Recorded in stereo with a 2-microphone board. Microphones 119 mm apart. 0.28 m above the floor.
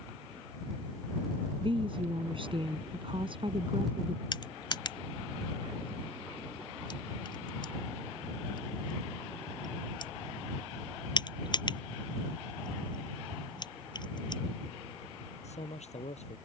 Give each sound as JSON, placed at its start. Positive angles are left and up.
{"t": 1.6, "sound": "a woman speaking", "side_deg": -50}
{"t": 4.3, "sound": "crushing", "side_deg": 40}
{"t": 11.2, "sound": "crushing", "side_deg": 40}
{"t": 15.4, "sound": "a man speaking", "side_deg": 70}